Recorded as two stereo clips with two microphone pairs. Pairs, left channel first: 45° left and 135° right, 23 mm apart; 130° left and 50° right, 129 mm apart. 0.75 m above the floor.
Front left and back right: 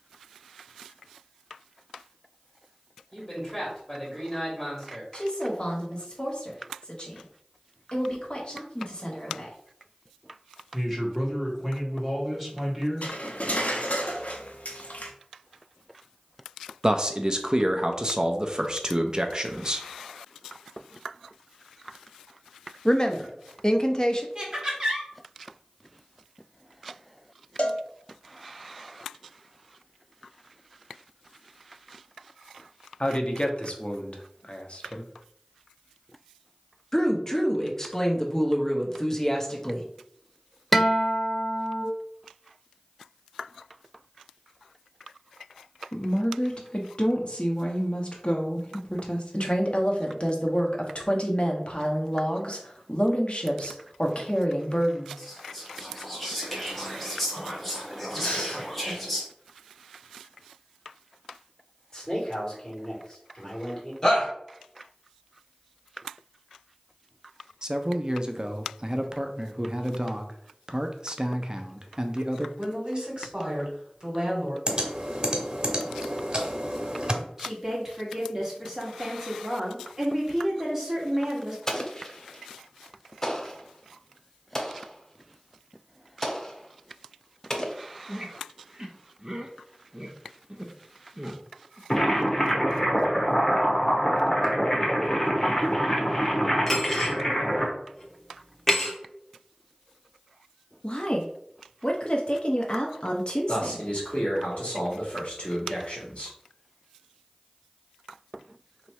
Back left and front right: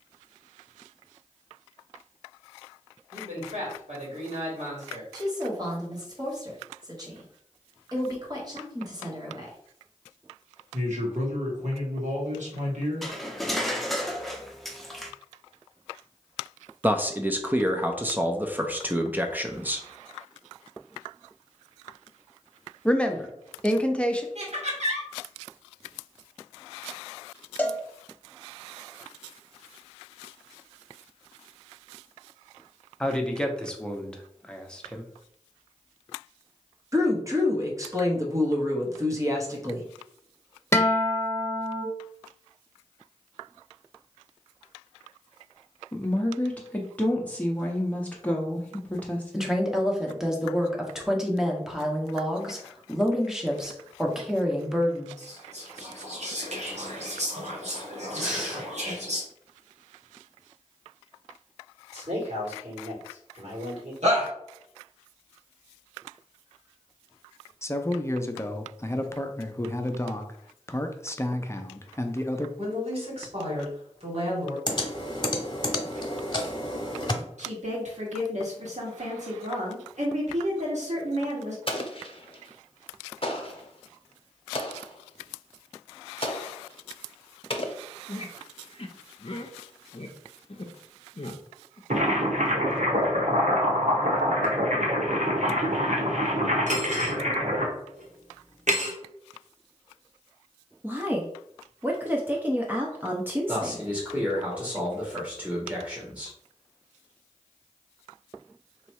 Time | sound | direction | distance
3.1 | a man speaking | 30° right | 2 m
5.1 | a woman speaking | 5° left | 1.7 m
10.7 | a man speaking | 50° right | 1.6 m
13.0 | cutlery clinking | 40° left | 0.7 m
16.8 | a man speaking | 120° right | 0.5 m
22.9 | a woman speaking | 60° left | 0.6 m
24.4 | laughter | 80° right | 1.8 m
27.6 | a cowbell | 55° left | 0.6 m
33.0 | a man speaking | 50° left | 0.7 m
36.9 | a woman speaking | 5° right | 0.8 m
40.7 | a guitar | 115° left | 1.1 m
45.9 | a woman speaking | 55° left | 0.6 m
49.3 | a woman speaking | 35° left | 0.9 m
55.2 | whispering | 40° right | 1.1 m
58.2 | breathing | 30° left | 1.5 m
61.9 | a man speaking | 25° right | 2 m
64.0 | a shout | 25° right | 2.5 m
67.6 | a man speaking | 175° right | 0.5 m
72.6 | a woman speaking | 85° right | 2 m
74.7 | typing on a keyboard | straight behind | 1.0 m
77.4 | a woman speaking | 65° right | 1.6 m
81.7 | an explosion | 105° left | 0.7 m
88.1 | a squeak | 160° left | 0.6 m
91.9 | boiling | 35° right | 1.0 m
96.7 | cutlery clinking | 35° right | 1.2 m
100.8 | a woman speaking | 20° left | 0.6 m
103.5 | a man speaking | 25° left | 1.5 m